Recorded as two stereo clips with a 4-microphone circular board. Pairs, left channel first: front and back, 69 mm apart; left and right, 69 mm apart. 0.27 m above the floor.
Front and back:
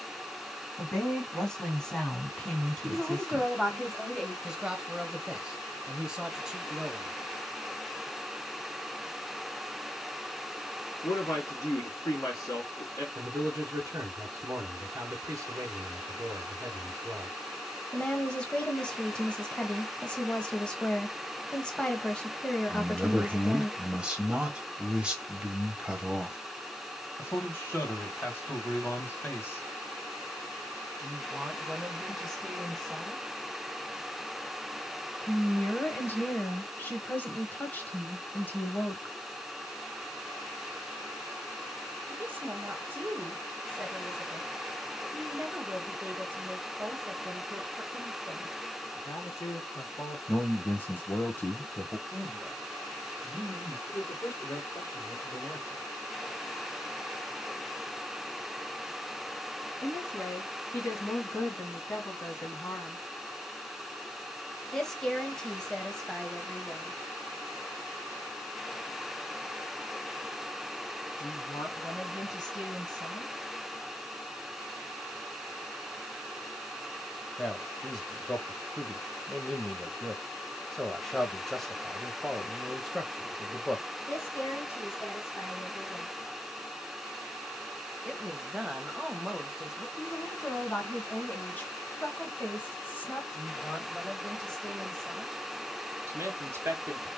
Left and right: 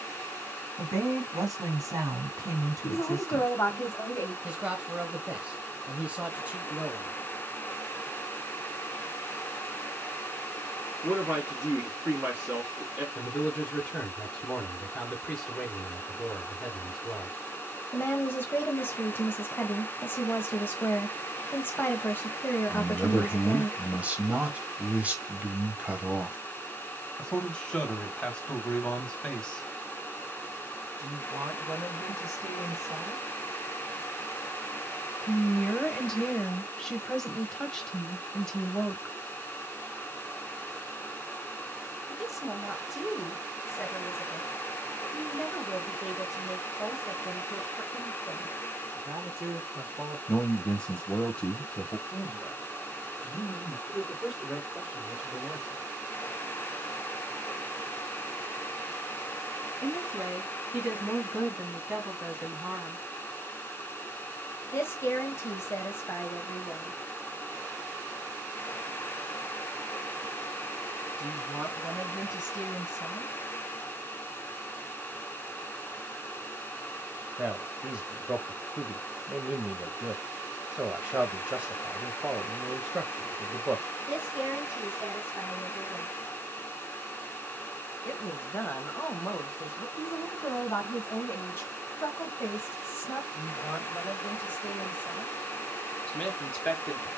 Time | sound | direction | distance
0.8 | a woman speaking | 75° right | 2.5 m
2.8 | a woman speaking | 95° left | 1.4 m
4.4 | a man speaking | 120° right | 1.0 m
11.0 | a man speaking | 20° right | 2.5 m
13.2 | a man speaking | 155° left | 1.5 m
17.9 | a woman speaking | 65° left | 1.2 m
22.7 | a man speaking | 125° right | 1.2 m
27.2 | a man speaking | 25° left | 1.7 m
31.0 | a woman speaking | 90° right | 1.9 m
35.2 | a woman speaking | 15° left | 1.1 m
42.1 | a woman speaking | 170° right | 1.3 m
49.0 | a man speaking | 45° right | 2 m
50.3 | a man speaking | 30° left | 1.3 m
52.1 | a man speaking | 75° left | 1.5 m
53.9 | a man speaking | 15° right | 2.5 m
59.8 | a woman speaking | 30° right | 2 m
64.7 | a woman speaking | 75° left | 1.1 m
71.2 | a woman speaking | 10° right | 3 m
77.4 | a man speaking | 80° right | 1.1 m
84.1 | a woman speaking | 25° right | 1.5 m
88.0 | a woman speaking | 105° left | 1.0 m
90.0 | a woman speaking | 50° left | 1.3 m
93.3 | a woman speaking | 65° left | 1.6 m
96.1 | a man speaking | 155° left | 1.4 m